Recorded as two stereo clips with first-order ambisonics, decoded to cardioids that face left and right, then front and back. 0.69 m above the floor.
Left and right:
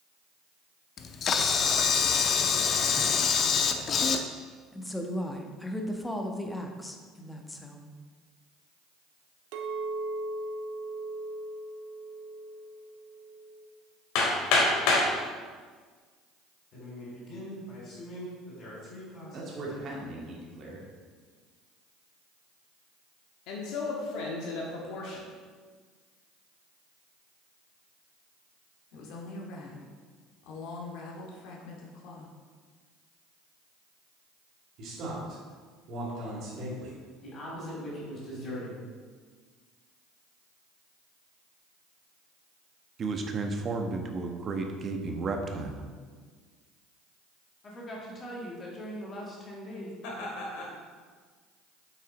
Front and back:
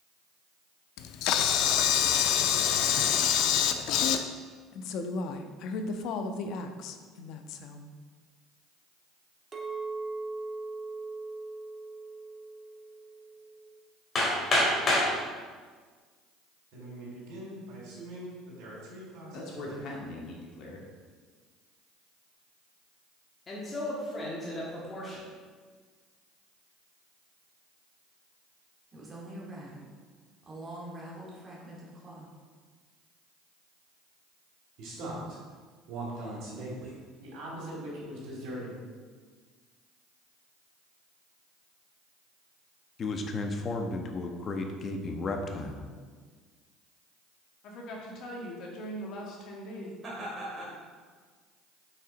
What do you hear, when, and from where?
1.0 s a camera shutter: 30° left, 0.5 m
4.7 s a woman speaking: 5° left, 0.7 m
9.5 s a clink: 105° right, 0.8 m
14.2 s hammering: 65° left, 2 m
16.7 s a man speaking: 145° left, 4 m
19.3 s a man speaking: 35° right, 2.0 m
23.5 s a man speaking: 70° left, 1.3 m
28.9 s a woman speaking: 110° left, 2 m
34.8 s a man speaking: 135° right, 2.5 m
37.2 s a man speaking: 150° left, 4 m
43.0 s a man speaking: 45° right, 0.7 m
47.6 s a woman speaking: 25° left, 1.7 m
50.0 s laughter: 110° left, 2.5 m